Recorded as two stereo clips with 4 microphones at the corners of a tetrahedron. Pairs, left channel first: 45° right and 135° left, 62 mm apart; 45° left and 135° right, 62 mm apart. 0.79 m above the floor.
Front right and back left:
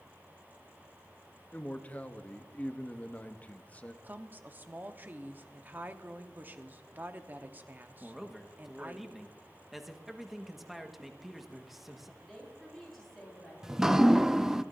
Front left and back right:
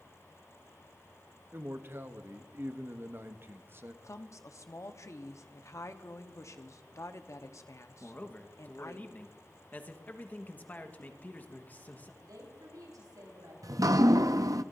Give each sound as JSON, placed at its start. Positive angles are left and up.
{"t": 1.5, "sound": "a man speaking", "azimuth_deg": -100, "distance_m": 0.9}
{"t": 4.0, "sound": "a woman speaking", "azimuth_deg": 75, "distance_m": 1.0}
{"t": 8.0, "sound": "a man speaking", "azimuth_deg": 50, "distance_m": 1.1}
{"t": 12.2, "sound": "a woman speaking", "azimuth_deg": -135, "distance_m": 9.5}
{"t": 13.6, "sound": "dripping", "azimuth_deg": -145, "distance_m": 0.5}